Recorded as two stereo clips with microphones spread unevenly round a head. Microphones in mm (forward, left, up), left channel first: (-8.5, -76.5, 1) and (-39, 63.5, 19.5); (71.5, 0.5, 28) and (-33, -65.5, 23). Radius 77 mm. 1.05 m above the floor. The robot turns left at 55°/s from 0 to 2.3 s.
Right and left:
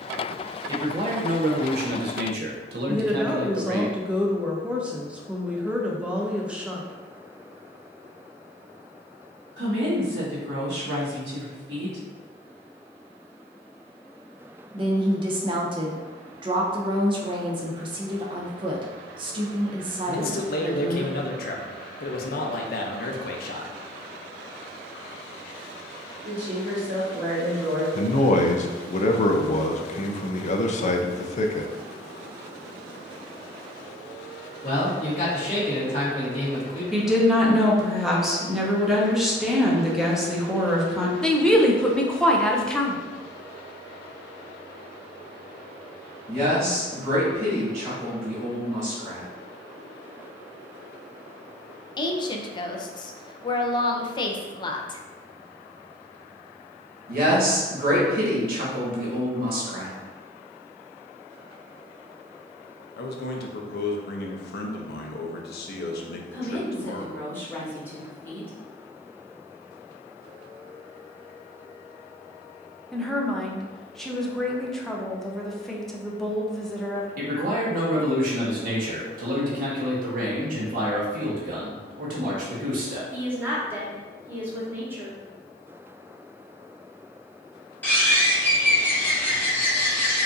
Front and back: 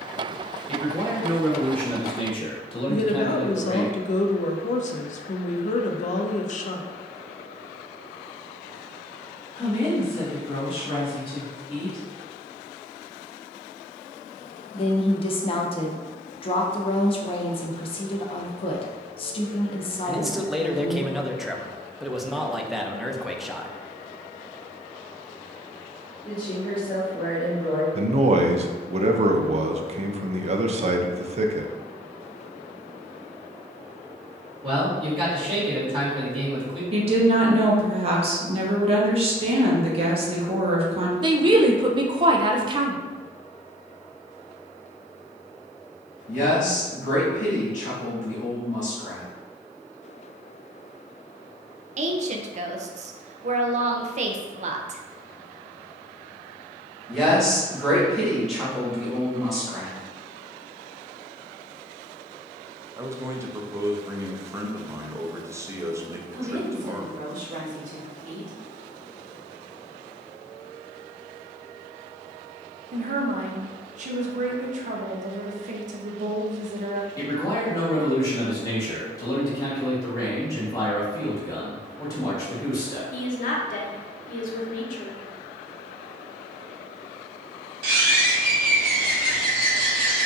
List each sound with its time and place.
0.7 s a man speaking: 170° left, 0.7 m; by 3.9 s 85° left, 0.7 m
2.9 s a woman speaking: 15° left, 0.5 m
9.6 s a woman speaking: 85° left, 1.5 m
14.7 s a woman speaking: 50° left, 0.6 m
20.1 s a man speaking: 60° right, 0.6 m
26.2 s a woman speaking: 95° left, 1.5 m
27.9 s a man speaking: 115° right, 0.5 m
34.6 s a man speaking: 105° right, 1.6 m
36.9 s a woman speaking: 165° right, 0.8 m
41.2 s a woman speaking: 150° right, 0.5 m
46.3 s a woman speaking: 25° left, 1.5 m
52.0 s a woman speaking: 130° right, 0.5 m
57.1 s a woman speaking: 120° left, 1.4 m
63.0 s a man speaking: 80° right, 0.7 m
66.3 s a woman speaking: 150° right, 1.4 m
72.9 s a woman speaking: 160° right, 0.6 m
77.2 s a man speaking: 90° left, 1.2 m
83.1 s a woman speaking: 20° left, 0.9 m
87.8 s a bird: 160° right, 1.2 m